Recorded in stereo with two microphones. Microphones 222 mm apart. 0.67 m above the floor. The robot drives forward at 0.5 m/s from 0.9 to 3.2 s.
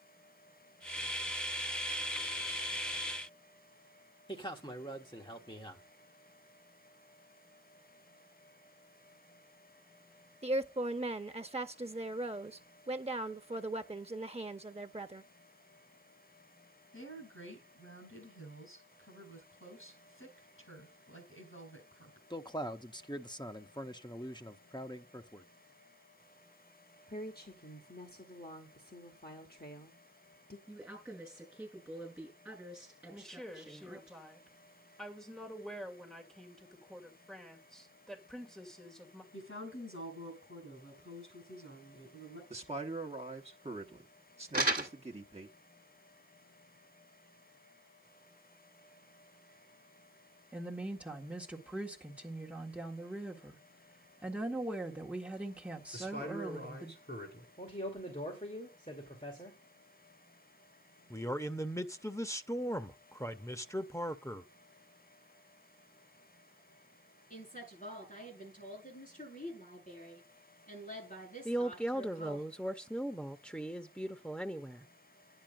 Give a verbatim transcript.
Take off my rugs and help me up. The Earthborn men, as fast as they arose, went down before the weapons in the hands of their brethren. They are great, rounded hills, covered with close, thick turf, like a velvet carpet. Dull clouds obscured the sun and furnished an illusion of crowding earthward. Prairie chickens nestled along the single-file trail. You alchemists are capable of the utterest abstraction. Monsieur, she replied, I was not aware when I came to the court of France that princesses of my... He found Gonzalvo of Cordova posed with his army in the... The spider arrives hurriedly, snatches the giddy pate, In the meantime, Mister Bruce continued on down the river, and unaware that we had encamped the so early... The... hurriedly. Won't he open the door for you? Said the professor. We are in the midst of the storm, cried Mister Parker. In such vault I had been told that Mister Reed lie buried, and led by this... The old elder rose or snowball tree is beautiful anywhere,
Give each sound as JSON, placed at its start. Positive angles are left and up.
{"t": 4.3, "sound": "a man speaking", "side_deg": 20, "distance_m": 1.6}
{"t": 10.4, "sound": "a woman speaking", "side_deg": -30, "distance_m": 0.6}
{"t": 16.9, "sound": "a woman speaking", "side_deg": 80, "distance_m": 4.5}
{"t": 22.3, "sound": "a man speaking", "side_deg": 20, "distance_m": 0.6}
{"t": 27.1, "sound": "a woman speaking", "side_deg": 45, "distance_m": 1.0}
{"t": 30.7, "sound": "a woman speaking", "side_deg": -5, "distance_m": 9.0}
{"t": 33.1, "sound": "a woman speaking", "side_deg": 5, "distance_m": 2.5}
{"t": 39.3, "sound": "a woman speaking", "side_deg": 75, "distance_m": 7.5}
{"t": 42.5, "sound": "a man speaking", "side_deg": -30, "distance_m": 1.1}
{"t": 44.5, "sound": "crumpling", "side_deg": -45, "distance_m": 1.1}
{"t": 50.5, "sound": "a woman speaking", "side_deg": -5, "distance_m": 1.7}
{"t": 55.9, "sound": "a man speaking", "side_deg": 55, "distance_m": 6.0}
{"t": 57.6, "sound": "a man speaking", "side_deg": 35, "distance_m": 2.5}
{"t": 61.1, "sound": "a man speaking", "side_deg": 15, "distance_m": 0.6}
{"t": 67.3, "sound": "a woman speaking", "side_deg": 40, "distance_m": 7.5}
{"t": 71.5, "sound": "a woman speaking", "side_deg": 5, "distance_m": 0.5}